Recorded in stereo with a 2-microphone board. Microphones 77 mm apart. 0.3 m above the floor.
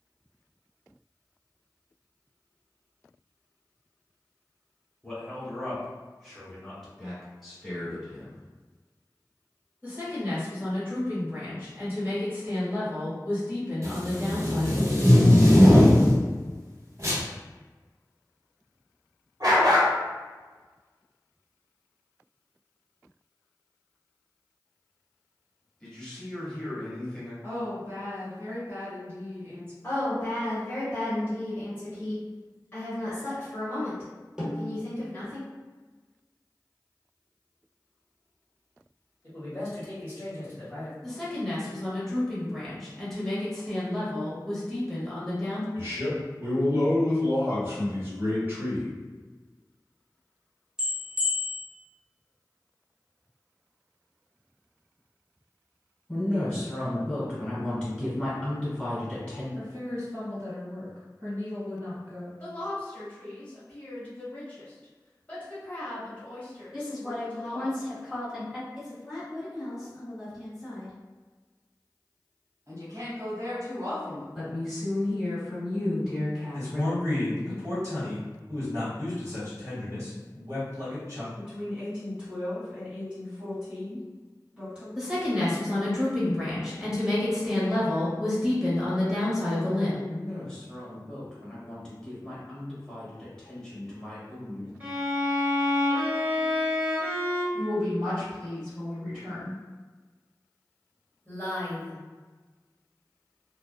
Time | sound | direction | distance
5.0 | a man speaking | 5° left (ahead or behind) | 1.0 m
7.0 | a man speaking | 5° right (ahead or behind) | 1.9 m
9.8 | a woman speaking | 30° right (ahead or behind) | 1.2 m
13.8 | tape being pulled | 45° right (ahead or behind) | 0.7 m
19.4 | a dog barking | 65° right (ahead or behind) | 1.1 m
25.8 | a man speaking | 10° left (ahead or behind) | 1.2 m
27.4 | a woman speaking | 35° right (ahead or behind) | 1.5 m
29.8 | a woman speaking | 25° left (ahead or behind) | 0.9 m
34.4 | a snare drum | 10° right (ahead or behind) | 1.3 m
39.2 | a man speaking | 25° left (ahead or behind) | 1.5 m
41.0 | a woman speaking | 5° left (ahead or behind) | 0.9 m
45.8 | a man speaking | 30° right (ahead or behind) | 1.3 m
50.8 | a bell | 10° right (ahead or behind) | 0.6 m
56.1 | a woman speaking | 15° left (ahead or behind) | 1.2 m
59.5 | a woman speaking | 45° right (ahead or behind) | 1.7 m
62.4 | a woman speaking | 20° left (ahead or behind) | 1.1 m
66.7 | a woman speaking | 15° right (ahead or behind) | 1.3 m
68.8 | a woman speaking | 10° right (ahead or behind) | 1.9 m
72.7 | a woman speaking | 50° right (ahead or behind) | 1.4 m
74.3 | a woman speaking | centre (ahead or behind) | 2.0 m
76.5 | a man speaking | 40° right (ahead or behind) | 1.6 m
81.3 | a woman speaking | 15° right (ahead or behind) | 1.7 m
85.0 | a woman speaking | 10° right (ahead or behind) | 0.9 m
90.0 | a woman speaking | 10° left (ahead or behind) | 0.9 m
94.8 | a violin | 15° right (ahead or behind) | 1.2 m
97.5 | a woman speaking | 5° left (ahead or behind) | 1.7 m
101.2 | a woman speaking | 35° right (ahead or behind) | 1.6 m